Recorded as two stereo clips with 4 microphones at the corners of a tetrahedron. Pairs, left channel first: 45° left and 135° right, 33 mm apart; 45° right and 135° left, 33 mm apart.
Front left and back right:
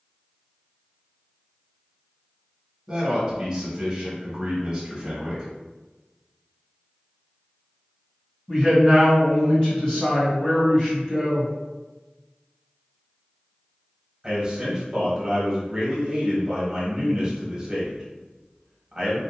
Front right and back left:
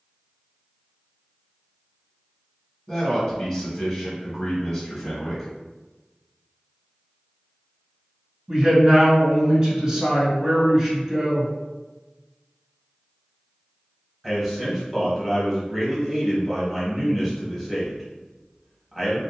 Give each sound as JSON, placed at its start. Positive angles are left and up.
{"t": 2.9, "sound": "a man speaking", "azimuth_deg": -80, "distance_m": 1.3}
{"t": 8.5, "sound": "a man speaking", "azimuth_deg": 80, "distance_m": 1.8}
{"t": 14.2, "sound": "a man speaking", "azimuth_deg": -140, "distance_m": 1.2}